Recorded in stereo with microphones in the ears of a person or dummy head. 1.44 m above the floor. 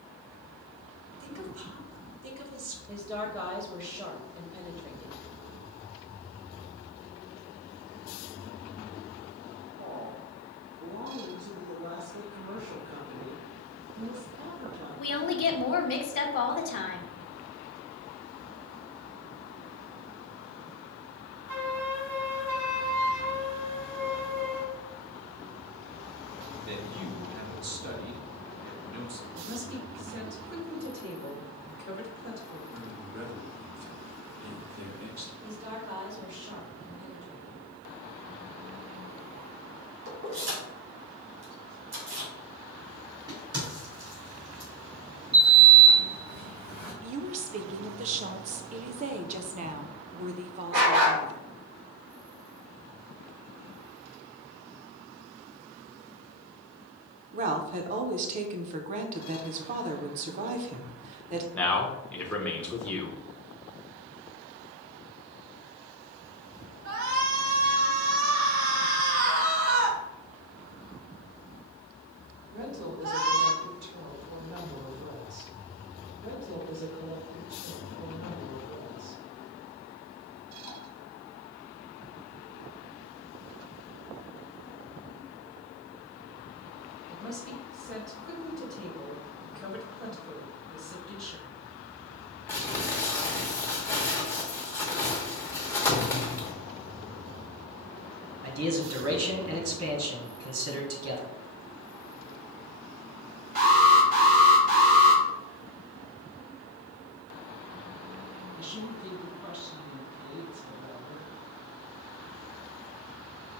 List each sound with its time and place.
1.2 s a woman speaking: 70° right (ahead or behind), 1.4 m
2.9 s a woman speaking: centre (ahead or behind), 0.7 m
9.8 s a woman speaking: 40° right (ahead or behind), 0.9 m
15.0 s a woman speaking: 55° left (ahead or behind), 0.8 m
21.5 s a flute: 35° right (ahead or behind), 2.5 m
26.6 s a man speaking: 50° right (ahead or behind), 1.2 m
29.3 s a woman speaking: 50° right (ahead or behind), 1.7 m
32.7 s a man speaking: 50° right (ahead or behind), 2 m
35.4 s a woman speaking: 30° right (ahead or behind), 1.7 m
40.0 s keys jangling: 60° right (ahead or behind), 2 m
43.3 s a crack: 20° right (ahead or behind), 2 m
45.3 s a sliding door: 25° right (ahead or behind), 1.8 m
47.0 s a woman speaking: 45° right (ahead or behind), 0.5 m
50.7 s a dog barking: 45° right (ahead or behind), 2.0 m
57.3 s a woman speaking: 45° right (ahead or behind), 0.5 m
61.5 s a man speaking: 15° left (ahead or behind), 0.8 m
66.8 s a shout: 70° right (ahead or behind), 0.6 m
72.5 s a woman speaking: 60° right (ahead or behind), 1.6 m
76.2 s a woman speaking: 40° right (ahead or behind), 2.0 m
80.7 s tapping: 50° left (ahead or behind), 1.1 m
87.1 s a woman speaking: 15° right (ahead or behind), 1.3 m
92.5 s crumpling: 10° left (ahead or behind), 0.8 m
98.4 s a man speaking: 70° right (ahead or behind), 1.3 m
103.5 s an alarm: 40° right (ahead or behind), 1.3 m
108.5 s a woman speaking: 5° right (ahead or behind), 1.3 m